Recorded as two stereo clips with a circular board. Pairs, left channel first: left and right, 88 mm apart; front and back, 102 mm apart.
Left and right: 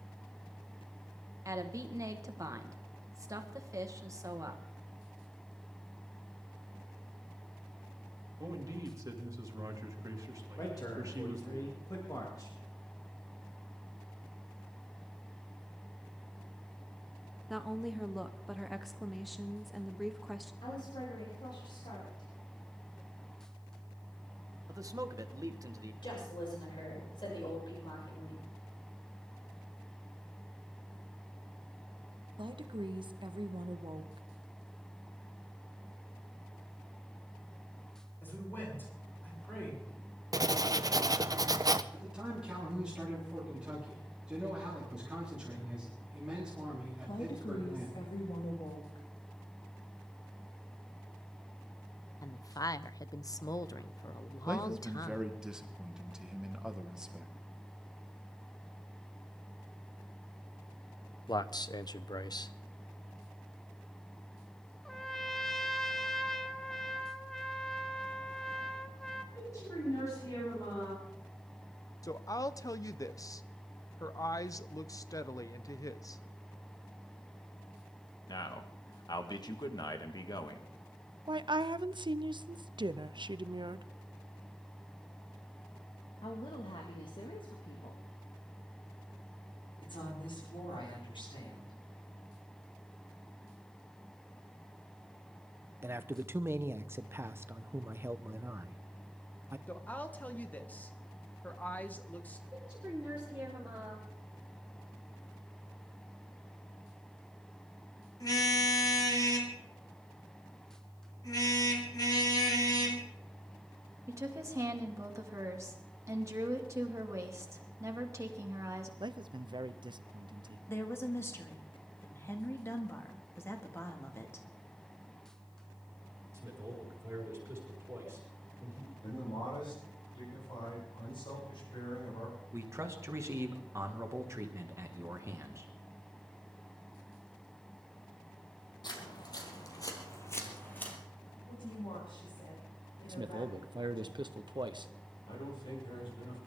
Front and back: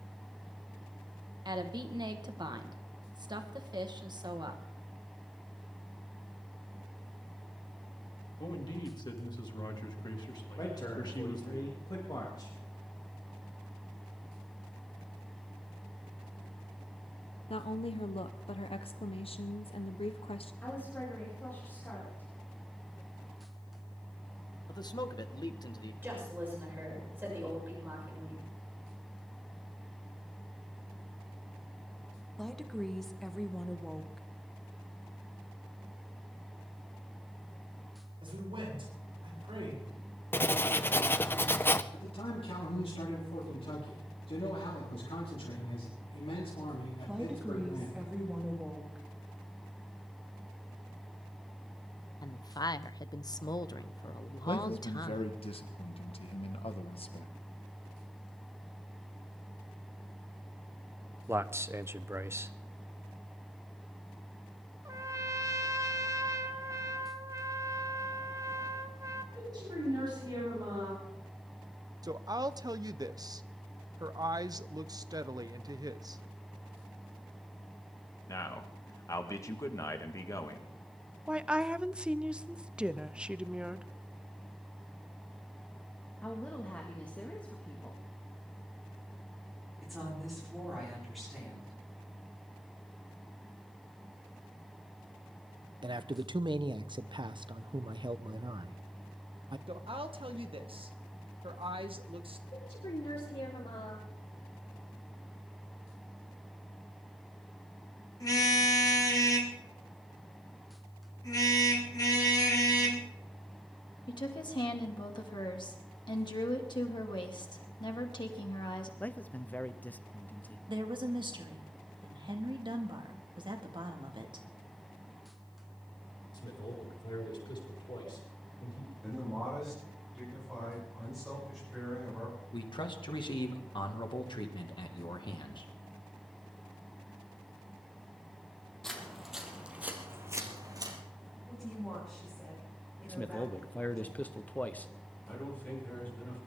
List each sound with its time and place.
1.4 s a woman speaking: 140° right, 1.4 m
8.4 s a man speaking: 40° right, 2.5 m
10.6 s a man speaking: 50° left, 2.5 m
17.5 s a woman speaking: straight ahead, 0.7 m
20.6 s a woman speaking: 70° left, 5.5 m
24.7 s a man speaking: 45° right, 1.2 m
26.0 s a woman speaking: 110° left, 6.5 m
32.4 s a woman speaking: 85° right, 1.3 m
38.2 s a man speaking: 155° left, 7.5 m
40.3 s writing: 60° right, 0.6 m
41.9 s a man speaking: 10° right, 4 m
47.1 s a woman speaking: 100° left, 2.5 m
52.2 s a woman speaking: 45° left, 0.6 m
54.5 s a man speaking: 5° right, 1.4 m
61.3 s a man speaking: 120° left, 0.6 m
64.8 s a trumpet: 175° left, 0.9 m
69.3 s a woman speaking: 140° left, 10 m
72.0 s a woman speaking: 135° left, 0.6 m
78.3 s a man speaking: 55° left, 1.5 m
81.3 s a woman speaking: 100° right, 0.5 m
86.2 s a woman speaking: 75° left, 1.8 m
89.8 s a woman speaking: 90° left, 9.5 m
95.8 s a man speaking: 150° right, 0.7 m
99.7 s a woman speaking: 160° left, 1.3 m
102.5 s a woman speaking: 15° right, 4 m
108.2 s a car horn: 50° left, 3 m
114.1 s a woman speaking: 35° right, 2.5 m
119.0 s a man speaking: 70° right, 0.6 m
120.7 s a woman speaking: 150° left, 1.9 m
126.3 s a man speaking: 30° right, 4.5 m
129.0 s a man speaking: 95° left, 7 m
132.5 s a man speaking: 35° right, 1.8 m
138.8 s footsteps: 85° left, 2.5 m; by 141.0 s 155° left, 2.5 m
141.4 s a woman speaking: 95° left, 8 m
143.1 s a man speaking: 70° right, 0.7 m
145.3 s a man speaking: 75° left, 6.5 m